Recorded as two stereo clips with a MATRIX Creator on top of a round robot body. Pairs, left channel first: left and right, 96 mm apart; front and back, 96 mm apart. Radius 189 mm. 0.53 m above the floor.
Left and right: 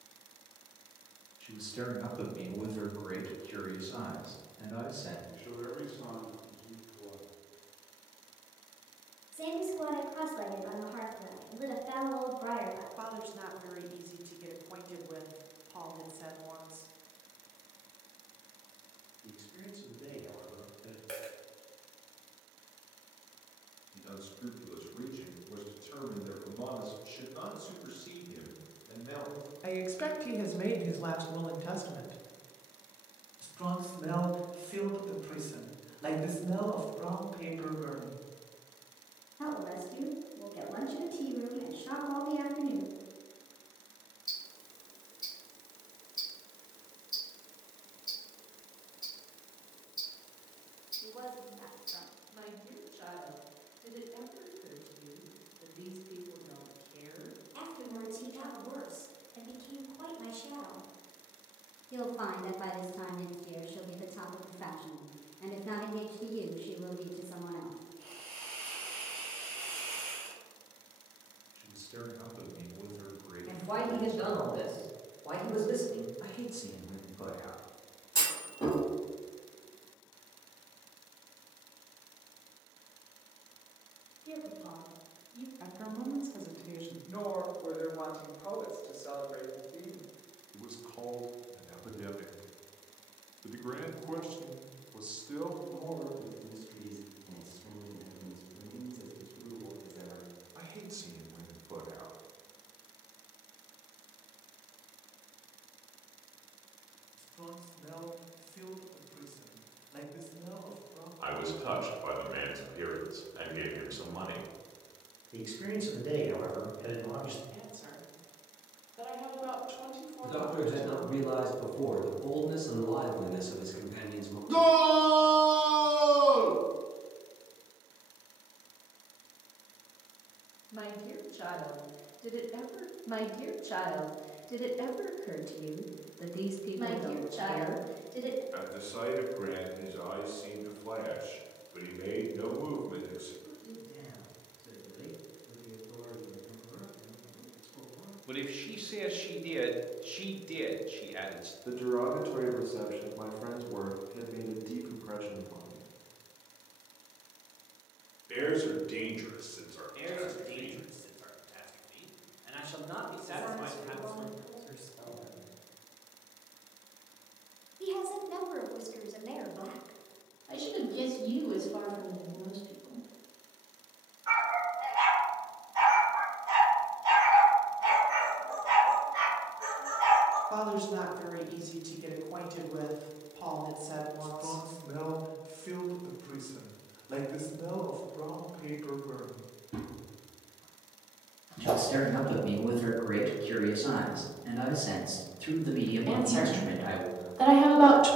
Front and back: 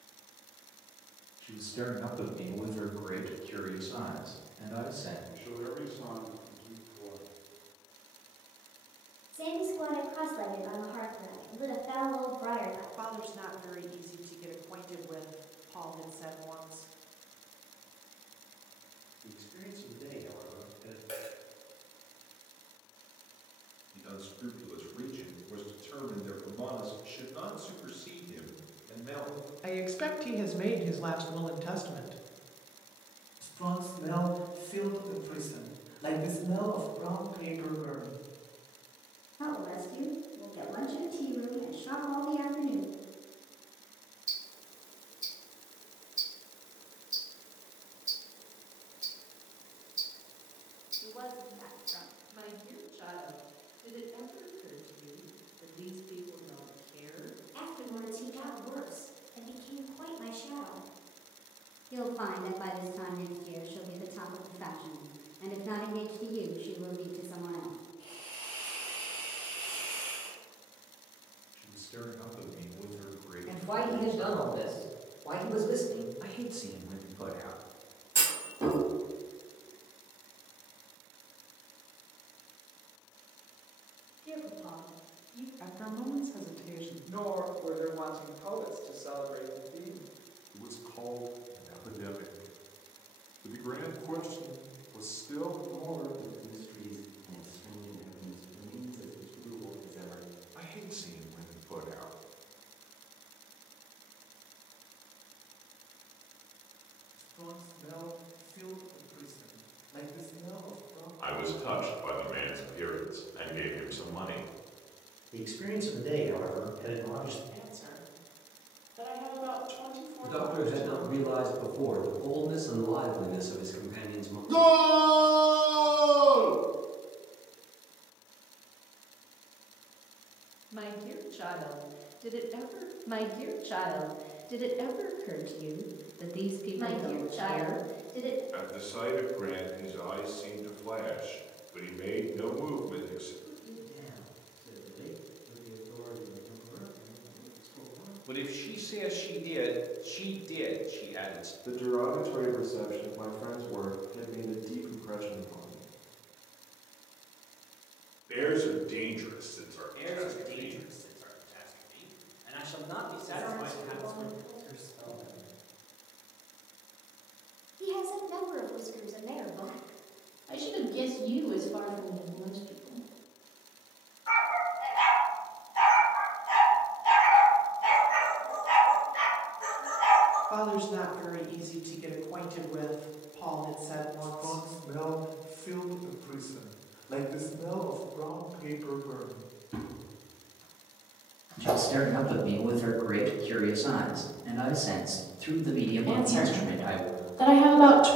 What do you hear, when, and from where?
1.4 s a man speaking: 10° right, 1.7 m; by 5.2 s 125° left, 1.5 m
5.2 s a man speaking: 60° left, 0.9 m
9.3 s a woman speaking: 35° right, 1.8 m
13.0 s a woman speaking: 130° right, 0.6 m
19.2 s a man speaking: 45° right, 1.5 m
21.1 s a dropped coin: 5° left, 0.6 m
23.9 s a man speaking: 90° left, 1.4 m
29.6 s a woman speaking: 65° left, 0.6 m
33.4 s a man speaking: 15° right, 1.2 m
39.4 s a woman speaking: 20° left, 2.0 m
44.3 s ticking: 130° left, 1.6 m
51.0 s a woman speaking: 70° right, 0.8 m
52.3 s a woman speaking: 135° right, 0.9 m
57.5 s a woman speaking: 55° right, 1.2 m
61.9 s a woman speaking: 50° left, 0.6 m
68.0 s a hiss: 15° left, 1.1 m
71.5 s a man speaking: 50° right, 0.8 m
73.5 s a man speaking: 30° left, 1.7 m
76.2 s a man speaking: 100° left, 0.7 m
78.2 s a clunk: 130° left, 1.8 m
84.2 s a woman speaking: 100° right, 1.0 m
85.6 s a woman speaking: 50° right, 0.7 m
87.0 s a woman speaking: 150° left, 1.0 m
90.5 s a man speaking: 25° right, 0.7 m
95.7 s a man speaking: 115° left, 1.1 m
100.5 s a man speaking: 110° right, 0.7 m
107.2 s a man speaking: 10° left, 0.9 m
111.2 s a man speaking: 55° right, 0.8 m
115.3 s a man speaking: 140° right, 0.9 m
117.5 s a woman speaking: 150° right, 0.9 m
120.2 s a man speaking: 130° left, 1.7 m
124.5 s a shout: 165° right, 1.8 m
130.7 s a woman speaking: 75° left, 0.8 m
133.1 s a woman speaking: 60° left, 0.7 m
136.8 s a woman speaking: 60° right, 1.1 m
138.5 s a man speaking: 75° right, 1.0 m
143.4 s a man speaking: 20° left, 1.8 m
148.3 s a man speaking: 20° right, 0.6 m
151.7 s a man speaking: 30° right, 0.7 m
158.3 s a man speaking: straight behind, 1.2 m
159.9 s a man speaking: 35° right, 0.8 m
163.3 s a woman speaking: 115° left, 1.3 m
167.8 s a woman speaking: 170° right, 0.7 m
170.5 s a woman speaking: 45° left, 1.3 m
174.3 s a dog barking: 40° right, 0.8 m
180.5 s a woman speaking: 70° right, 0.9 m
184.2 s a man speaking: 45° right, 1.4 m
189.7 s a thud: 80° right, 0.7 m
191.6 s a man speaking: 150° right, 1.5 m
196.1 s a woman speaking: 10° right, 1.7 m